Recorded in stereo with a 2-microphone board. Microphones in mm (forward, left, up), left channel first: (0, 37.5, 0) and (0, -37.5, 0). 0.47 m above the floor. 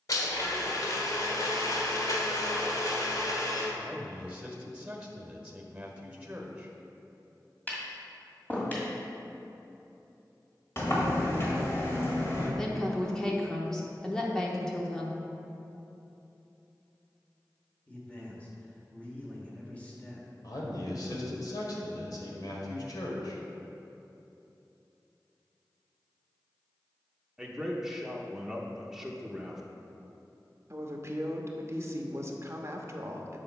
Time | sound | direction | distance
0.1 | a blender | 55° left (ahead or behind) | 1.3 m
3.8 | a man speaking | 15° right (ahead or behind) | 1.3 m
7.7 | tapping | 25° left (ahead or behind) | 2.0 m
10.8 | a sliding door | 35° left (ahead or behind) | 1.9 m
12.6 | a woman speaking | 10° left (ahead or behind) | 0.9 m
17.9 | a man speaking | 20° left (ahead or behind) | 1.9 m
20.4 | a man speaking | 60° left (ahead or behind) | 1.9 m
27.4 | a man speaking | 5° right (ahead or behind) | 0.9 m
30.7 | a woman speaking | 40° right (ahead or behind) | 0.9 m